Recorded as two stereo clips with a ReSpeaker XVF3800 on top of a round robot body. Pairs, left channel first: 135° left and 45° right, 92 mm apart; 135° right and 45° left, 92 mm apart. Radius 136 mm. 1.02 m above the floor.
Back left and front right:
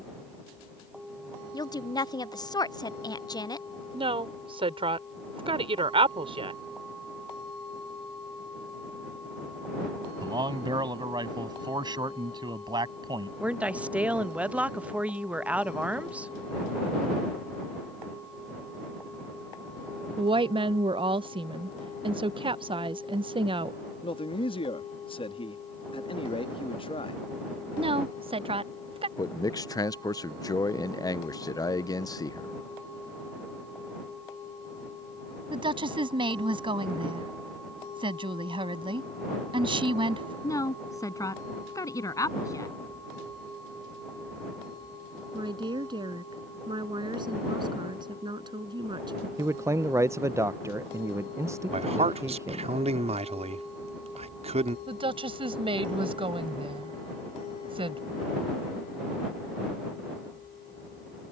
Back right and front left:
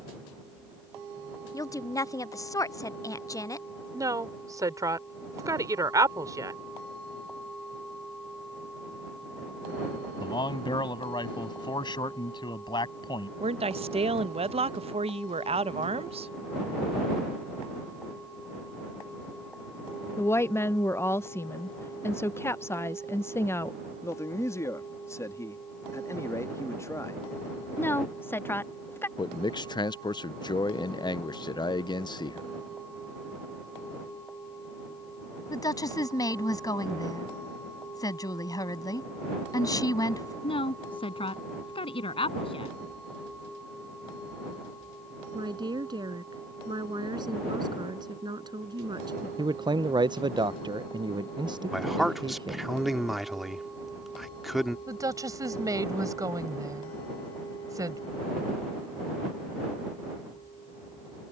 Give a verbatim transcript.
You'll do nothing of the sort, said Aunt Janet. No, said Trot. We've got to eat our apples yet. The long barrel of a rifle foreshortened to a black point. Weren't I stale in wedlock afore ye were out of arms? The white men were all seamen, and so capsize and sing out. Nothing easier, said he. At any rate, he would try. No, said Trot. What mixed transports of joy and anguish did I again see her. The Duchess's maid was going there, said Julie hurriedly, and she went. No, said Trot. We've got to eat our apples yet. My dear Derek, my wires and postcards have not told you much. He would claim the rights of a doctor, and you would instantly. My heart was him. Pounding mightily. I couldn't. The Duchess's maid was going there, said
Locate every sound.
1.5 s a woman speaking: 175° left
3.9 s a woman speaking: 10° right
10.2 s a man speaking: 90° right
13.4 s a woman speaking: 35° left
20.2 s a woman speaking: 70° right
24.0 s a man speaking: 165° left
27.8 s a woman speaking: 65° right
29.2 s a man speaking: 175° right
35.5 s a woman speaking: 80° right
40.4 s a woman speaking: 165° right
45.3 s a woman speaking: straight ahead
49.4 s a man speaking: 15° left
51.7 s a man speaking: 45° right
54.9 s a woman speaking: 10° right